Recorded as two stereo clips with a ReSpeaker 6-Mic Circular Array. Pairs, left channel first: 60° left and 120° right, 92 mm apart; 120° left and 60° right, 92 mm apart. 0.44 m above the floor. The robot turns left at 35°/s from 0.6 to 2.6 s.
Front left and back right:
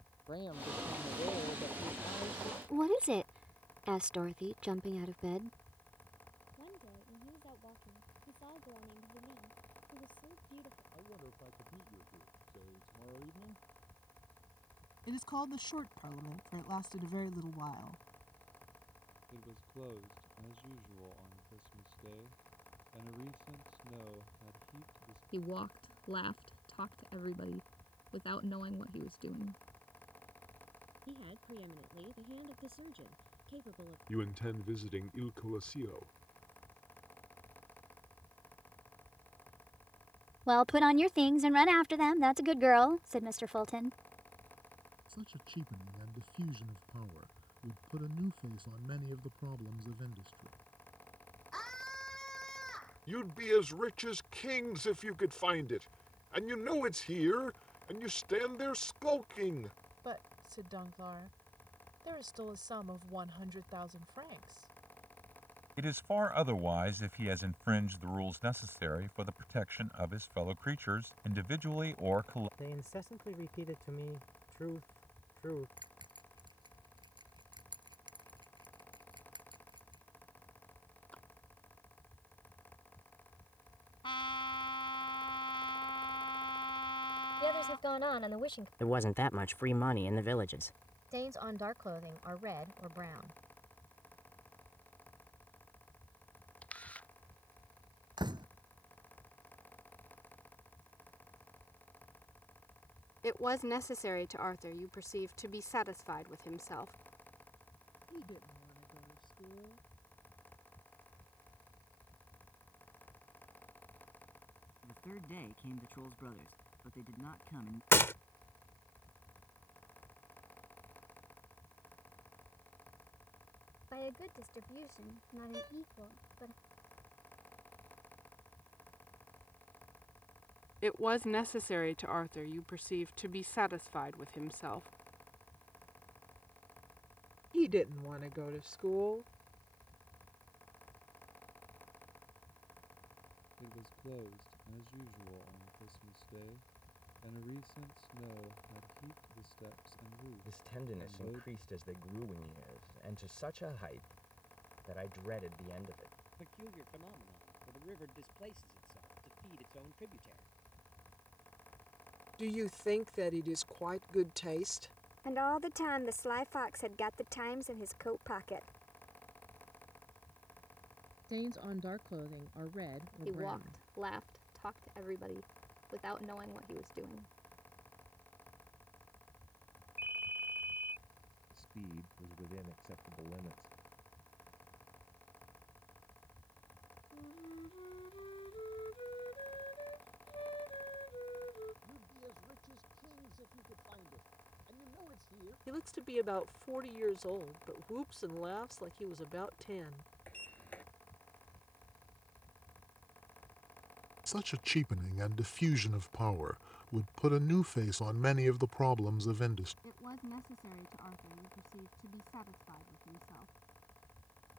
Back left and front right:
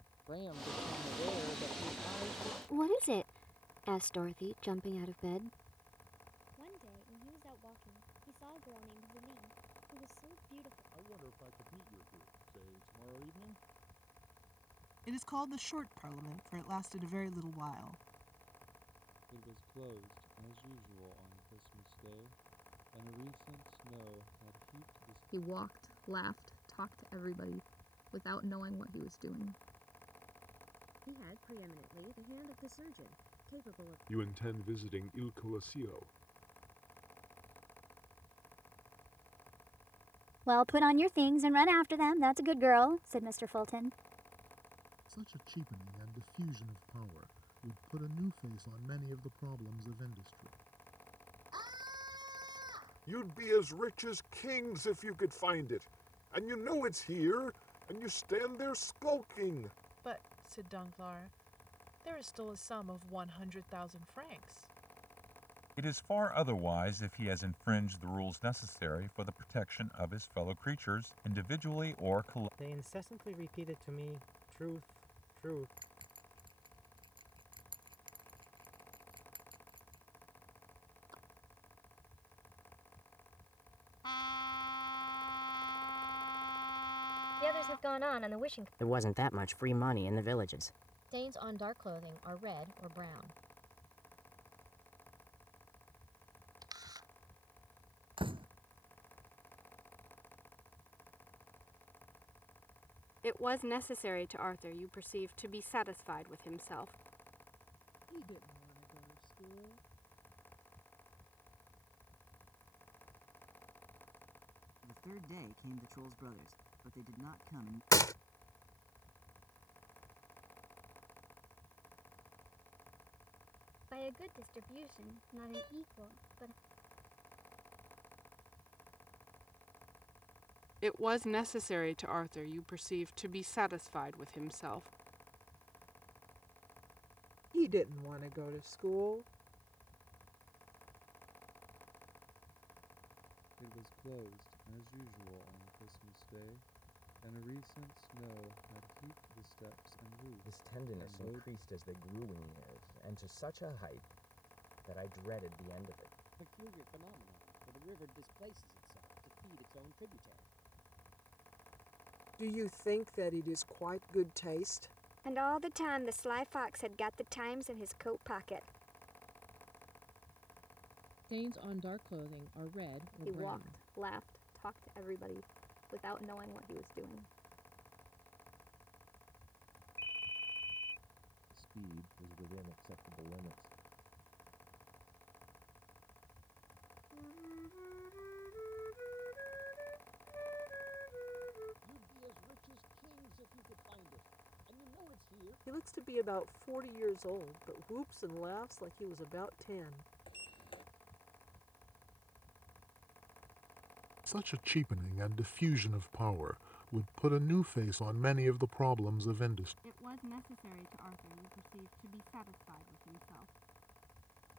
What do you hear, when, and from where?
0.3 s a woman speaking: 95° left; by 2.6 s 25° left
2.7 s a woman speaking: 175° left
6.6 s a woman speaking: 30° left
10.9 s a man speaking: 25° left
15.1 s a woman speaking: 25° left
19.3 s a man speaking: 40° right
25.3 s a woman speaking: 75° left
31.1 s a woman speaking: 115° right
34.1 s a man speaking: 110° left
40.5 s a woman speaking: 45° right
45.1 s a man speaking: 95° right
51.5 s a scream: 25° right
53.1 s a man speaking: 135° left
60.0 s a woman speaking: 145° right
65.8 s a man speaking: straight behind
72.6 s a man speaking: 30° left
75.8 s a bell: 85° right
81.1 s a splash: 20° right
84.0 s a trumpet: 85° left
87.4 s a woman speaking: 45° left
88.8 s a man speaking: 105° left
91.1 s a woman speaking: 70° right
96.6 s a camera shutter: 15° right
98.2 s a door slam: 80° right
103.2 s a woman speaking: 70° left
108.1 s a woman speaking: 95° left
114.8 s a man speaking: 10° right
117.9 s a gunshot: 110° left
123.9 s a woman speaking: 10° left
125.5 s a violin: 80° right
130.8 s a woman speaking: 15° left
137.5 s a woman speaking: 50° right
143.6 s a man speaking: 80° left
150.4 s a man speaking: 135° left
156.4 s a man speaking: 20° right
162.4 s a woman speaking: 155° left
165.2 s a woman speaking: 20° left
171.3 s a woman speaking: 75° right
173.2 s a woman speaking: 160° left
180.0 s a ringtone: 55° right
181.5 s a man speaking: 35° right
187.1 s a flute: 60° left
191.8 s a man speaking: 75° right
195.7 s a woman speaking: 145° left
200.3 s a sliding door: 135° left
204.3 s a man speaking: 30° right
209.8 s a woman speaking: 10° left